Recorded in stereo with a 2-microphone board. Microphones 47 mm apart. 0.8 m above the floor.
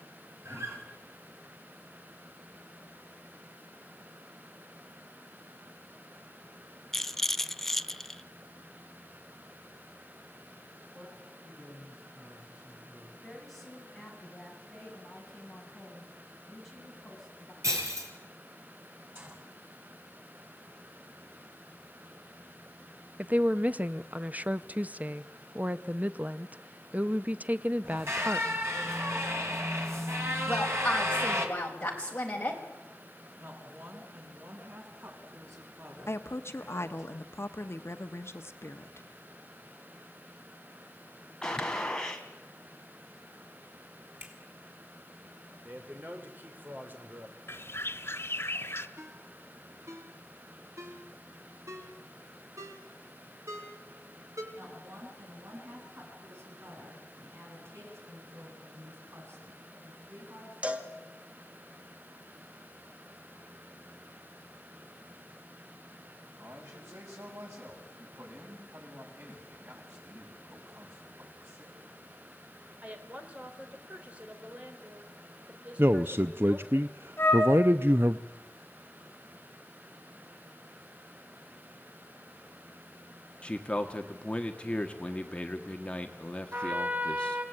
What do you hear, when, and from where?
0.5 s a guitar: 65° right (ahead or behind), 5 m
6.9 s a rattle: 5° left (ahead or behind), 0.5 m
10.9 s a man speaking: 25° right (ahead or behind), 9.5 m
13.2 s a woman speaking: 5° left (ahead or behind), 7 m
17.6 s breaking glass: 80° right, 4.5 m
19.1 s a gunshot: 50° right (ahead or behind), 6.5 m
23.2 s a woman speaking: 30° right (ahead or behind), 0.6 m
27.8 s a squeak: 60° right (ahead or behind), 3.5 m
30.5 s a woman speaking: 25° left (ahead or behind), 5 m
33.4 s a woman speaking: 55° right (ahead or behind), 6.5 m
36.1 s a woman speaking: 55° left (ahead or behind), 1.0 m
41.4 s a gunshot: 15° left (ahead or behind), 2.5 m
44.2 s a finger snap: 45° right (ahead or behind), 4 m
45.6 s a man speaking: 40° right (ahead or behind), 3.5 m
47.5 s a bird: 55° left (ahead or behind), 1.1 m
49.0 s a ringtone: 80° right, 3 m
54.5 s a woman speaking: 60° right (ahead or behind), 8.5 m
60.6 s a cowbell: 25° right (ahead or behind), 1.7 m
66.4 s a man speaking: 60° right (ahead or behind), 7 m
72.8 s a woman speaking: 30° right (ahead or behind), 3.5 m
75.8 s a man speaking: 50° right (ahead or behind), 0.6 m
77.2 s a flute: 40° left (ahead or behind), 8 m
83.4 s a man speaking: 20° left (ahead or behind), 1.4 m
86.5 s a trumpet: 60° right (ahead or behind), 5 m